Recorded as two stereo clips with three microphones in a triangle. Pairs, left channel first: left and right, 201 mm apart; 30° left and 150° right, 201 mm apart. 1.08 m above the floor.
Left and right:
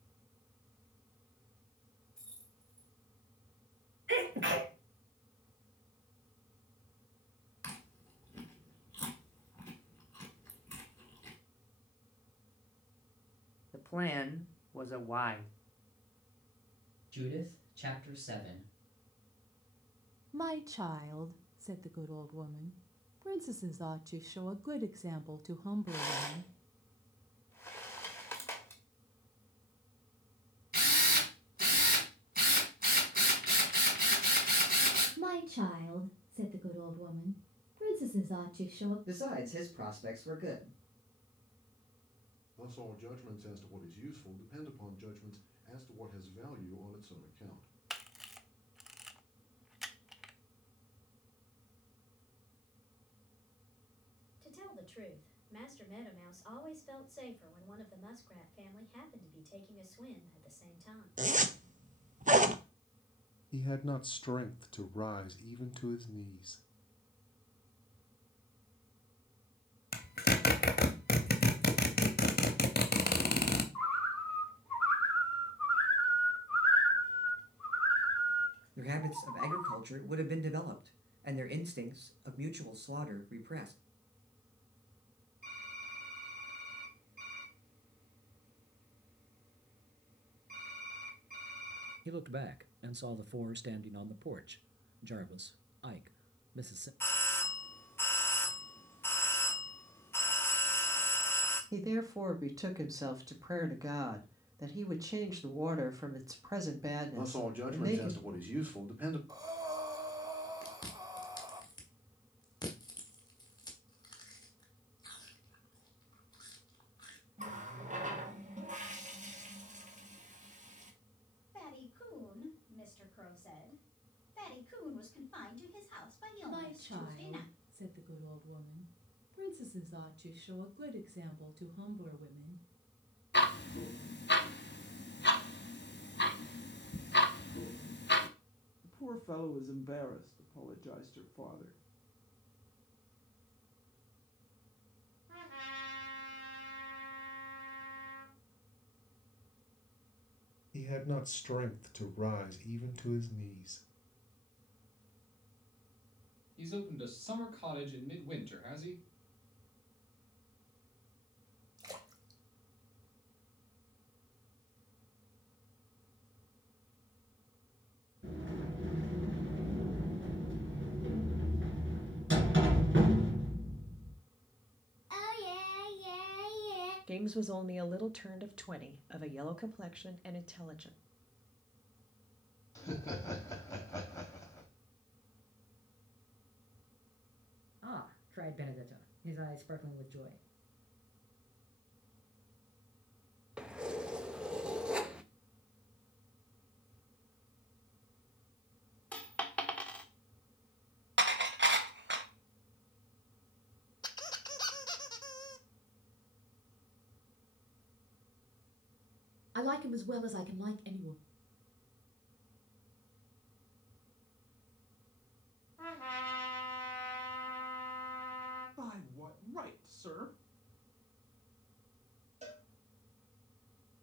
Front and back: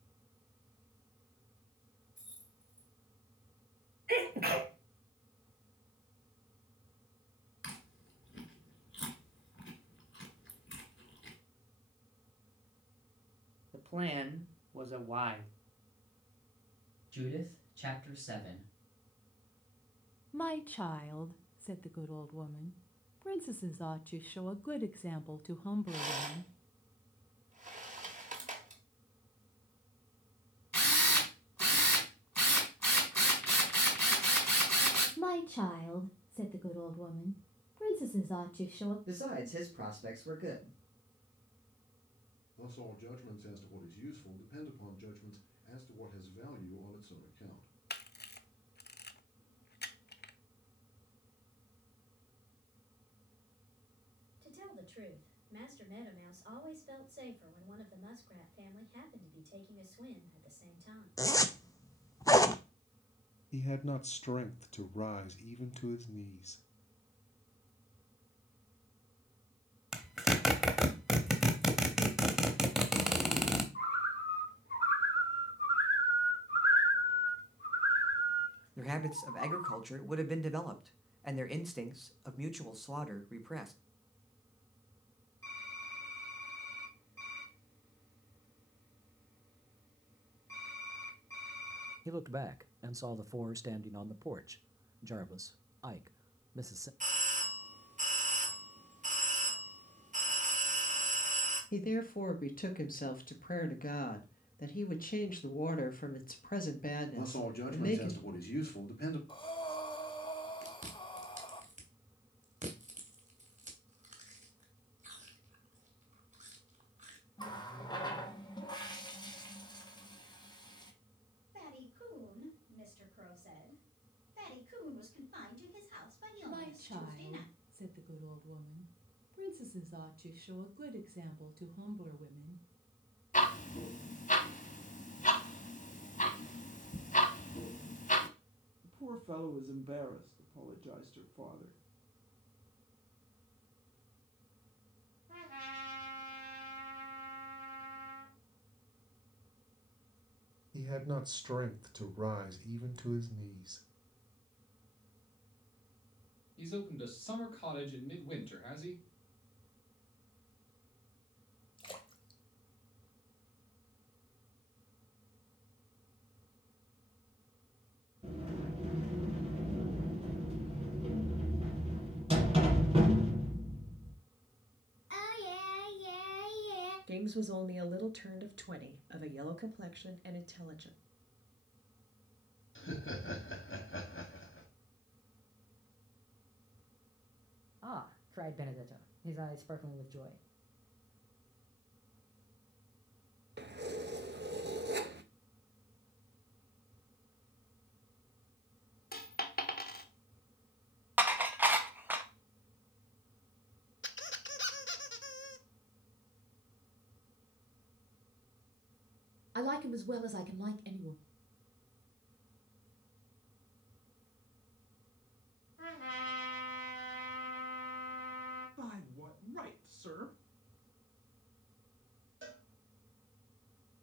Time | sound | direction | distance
2.2 | keys jangling | 5° left | 1.9 m
4.1 | a sneeze | 110° right | 2.0 m
7.6 | chewing | 15° left | 2.5 m
13.7 | a man speaking | 165° left | 1.1 m
17.1 | a man speaking | 125° right | 3.5 m
20.3 | a woman speaking | 40° right | 0.6 m
25.9 | a rattle | 165° left | 1.2 m
30.7 | a drill | 50° right | 4 m
35.2 | a woman speaking | 50° right | 1.0 m
39.1 | a man speaking | 120° right | 1.8 m
42.6 | a man speaking | straight ahead | 1.7 m
47.9 | a camera shutter | straight ahead | 0.5 m
54.4 | a woman speaking | straight behind | 3.5 m
61.2 | a zipper | 45° right | 0.6 m
63.5 | a man speaking | 45° left | 0.7 m
69.9 | a zipper | 120° left | 1.0 m
73.8 | a bird | straight ahead | 2 m
78.8 | a man speaking | 60° right | 1.2 m
85.4 | typing on a keyboard | 45° right | 3 m
92.0 | a man speaking | 75° right | 0.6 m
97.0 | a doorbell | 170° left | 0.9 m
101.7 | a woman speaking | 20° right | 1.2 m
107.2 | a man speaking | 10° right | 2 m
109.3 | breathing | 25° right | 1.0 m
110.6 | chewing | 160° left | 1.7 m
117.4 | a running tap | 40° right | 1.2 m
121.5 | a woman speaking | 175° left | 3 m
126.5 | a woman speaking | 115° right | 1.6 m
133.3 | ticking | 75° left | 0.9 m
138.8 | a woman speaking | 160° left | 0.9 m
145.3 | a trumpet | 105° right | 2.5 m
150.7 | a man speaking | 145° left | 1.0 m
156.6 | a man speaking | 30° right | 3 m
161.8 | a splash | 25° right | 1.1 m
168.2 | a sliding door | 90° right | 2.5 m
175.1 | singing | 25° left | 1.8 m
177.1 | a woman speaking | 175° right | 1.1 m
182.8 | laughter | 15° left | 1.9 m
187.8 | a man speaking | 80° right | 1.3 m
193.6 | keys jangling | 175° right | 0.7 m
199.1 | a dropped coin | 10° left | 0.9 m
201.2 | dishes clattering | 70° right | 0.9 m
204.0 | a squeak | 25° left | 0.7 m
209.6 | a woman speaking | 115° right | 1.3 m
215.8 | a trumpet | 10° left | 2.5 m
218.8 | a woman speaking | 160° right | 2.5 m
222.4 | a cowbell | 145° right | 2.0 m